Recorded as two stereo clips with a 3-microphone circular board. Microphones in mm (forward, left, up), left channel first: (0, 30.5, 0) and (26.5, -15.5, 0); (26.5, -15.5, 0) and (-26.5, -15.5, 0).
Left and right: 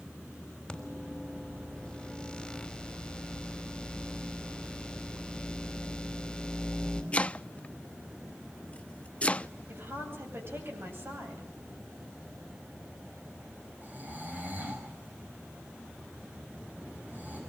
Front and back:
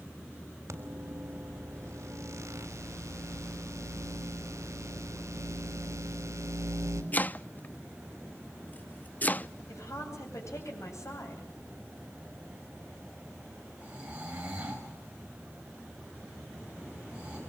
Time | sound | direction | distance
0.7 | a microwave | 160° right | 3.5 m
7.1 | chopping | 55° left | 0.5 m
9.7 | a woman speaking | 20° right | 9.5 m
13.8 | snoring | 115° right | 6 m